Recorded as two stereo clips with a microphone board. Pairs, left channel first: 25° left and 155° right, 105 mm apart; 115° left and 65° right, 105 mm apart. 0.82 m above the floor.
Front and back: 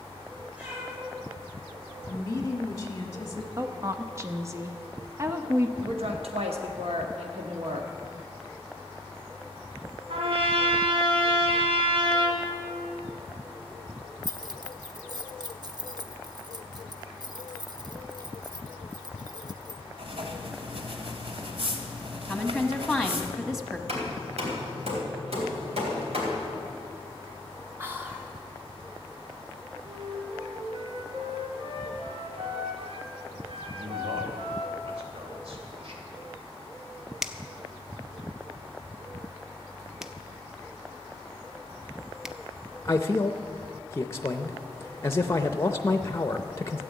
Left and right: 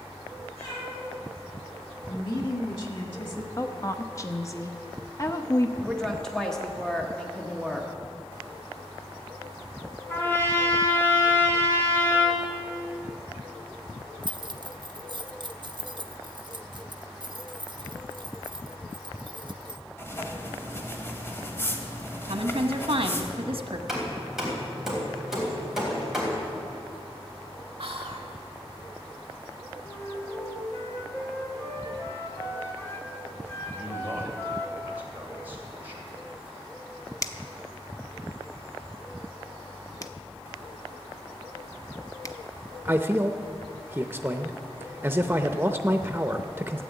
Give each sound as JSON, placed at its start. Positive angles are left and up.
{"t": 0.6, "sound": "a cat meowing", "azimuth_deg": 125, "distance_m": 6.5}
{"t": 2.1, "sound": "a woman speaking", "azimuth_deg": 75, "distance_m": 1.9}
{"t": 3.6, "sound": "a woman speaking", "azimuth_deg": 155, "distance_m": 0.8}
{"t": 5.8, "sound": "a woman speaking", "azimuth_deg": -165, "distance_m": 1.1}
{"t": 10.1, "sound": "a trumpet", "azimuth_deg": 180, "distance_m": 3.0}
{"t": 14.2, "sound": "keys jangling", "azimuth_deg": -110, "distance_m": 0.6}
{"t": 20.0, "sound": "writing", "azimuth_deg": 180, "distance_m": 1.6}
{"t": 22.3, "sound": "a woman speaking", "azimuth_deg": -70, "distance_m": 1.2}
{"t": 23.9, "sound": "hammering", "azimuth_deg": -155, "distance_m": 3.5}
{"t": 27.8, "sound": "whispering", "azimuth_deg": -90, "distance_m": 2.0}
{"t": 29.9, "sound": "a flute", "azimuth_deg": 180, "distance_m": 2.0}
{"t": 33.7, "sound": "a man speaking", "azimuth_deg": -140, "distance_m": 3.0}
{"t": 37.2, "sound": "a finger snap", "azimuth_deg": 120, "distance_m": 0.7}
{"t": 42.9, "sound": "a man speaking", "azimuth_deg": -15, "distance_m": 0.6}